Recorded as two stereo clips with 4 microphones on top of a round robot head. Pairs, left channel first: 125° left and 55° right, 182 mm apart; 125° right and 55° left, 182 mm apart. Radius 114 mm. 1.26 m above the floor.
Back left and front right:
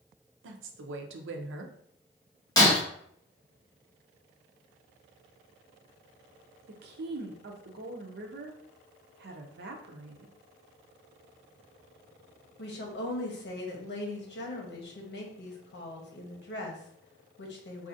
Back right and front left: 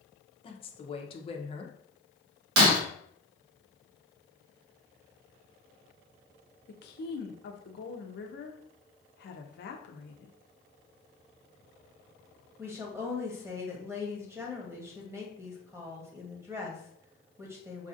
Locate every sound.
0.4 s a woman speaking: 65° right, 0.6 m
2.6 s breaking glass: 55° left, 1.0 m
6.7 s a woman speaking: 90° right, 0.5 m
12.6 s a woman speaking: 130° left, 1.0 m